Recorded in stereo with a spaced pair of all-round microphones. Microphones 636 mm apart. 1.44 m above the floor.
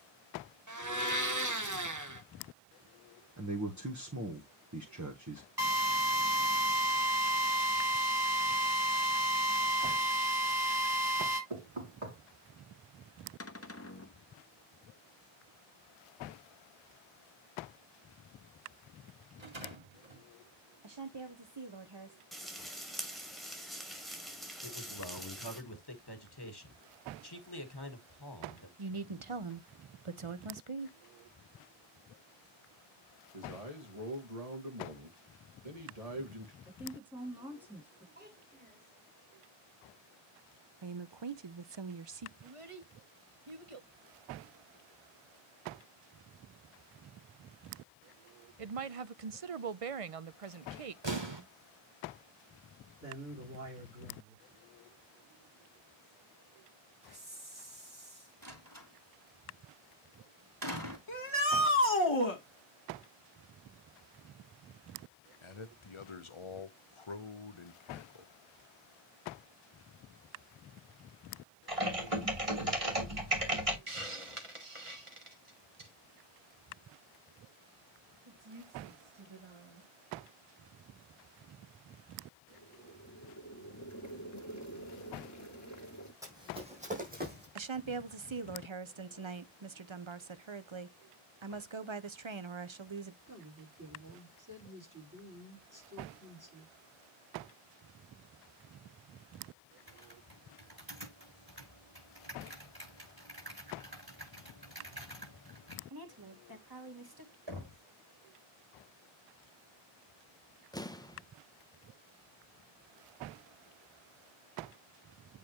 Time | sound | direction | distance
0.7 | a blender | 30° right (ahead or behind) | 1.3 m
3.4 | a man speaking | 25° right (ahead or behind) | 1.2 m
5.6 | a drill | 35° right (ahead or behind) | 3.5 m
11.5 | knocking | 50° right (ahead or behind) | 2 m
13.4 | a cupboard door | 25° left (ahead or behind) | 0.8 m
19.4 | a rattle | 80° right | 2.5 m
20.8 | a woman speaking | 40° right (ahead or behind) | 0.9 m
22.3 | frying | centre (ahead or behind) | 2.5 m
24.6 | a man speaking | 35° left (ahead or behind) | 1.8 m
28.8 | a woman speaking | 50° right (ahead or behind) | 1.0 m
33.3 | a man speaking | 70° right (ahead or behind) | 2 m
36.6 | a woman speaking | 5° right (ahead or behind) | 3.5 m
38.1 | a child speaking | 15° right (ahead or behind) | 3.5 m
40.8 | a woman speaking | 45° right (ahead or behind) | 0.6 m
42.4 | a child speaking | 55° right (ahead or behind) | 1.4 m
48.6 | a woman speaking | 60° right (ahead or behind) | 0.7 m
51.0 | an explosion | 40° right (ahead or behind) | 1.5 m
53.0 | a man speaking | 25° right (ahead or behind) | 4 m
57.0 | a hiss | 35° right (ahead or behind) | 2 m
58.4 | a door slam | 30° right (ahead or behind) | 2.5 m
61.1 | a shout | 50° left (ahead or behind) | 1.5 m
65.4 | a man speaking | 50° left (ahead or behind) | 0.9 m
71.7 | typing on a keyboard | 60° right (ahead or behind) | 3 m
73.9 | a hiss | 50° right (ahead or behind) | 1.7 m
78.2 | a woman speaking | 50° right (ahead or behind) | 2.5 m
82.5 | boiling | 25° left (ahead or behind) | 1.7 m
86.2 | running footsteps | 5° right (ahead or behind) | 3.5 m
87.5 | a woman speaking | 50° right (ahead or behind) | 0.8 m
93.3 | a woman speaking | 30° right (ahead or behind) | 4.5 m
99.9 | typing on a keyboard | 35° right (ahead or behind) | 6.5 m
105.9 | a woman speaking | 35° right (ahead or behind) | 2 m
107.5 | knocking | 40° right (ahead or behind) | 5 m
110.7 | an explosion | 5° left (ahead or behind) | 0.6 m